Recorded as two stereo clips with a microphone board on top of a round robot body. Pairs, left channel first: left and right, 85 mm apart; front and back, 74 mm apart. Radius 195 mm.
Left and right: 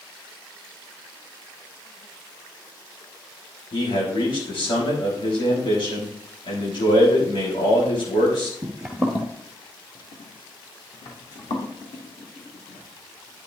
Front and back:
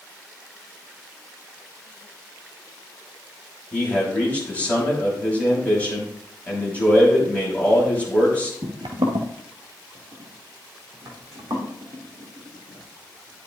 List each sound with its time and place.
3.7 s a man speaking: 70° left, 6 m
8.6 s footsteps: 150° right, 0.9 m; by 13.5 s 125° left, 5.5 m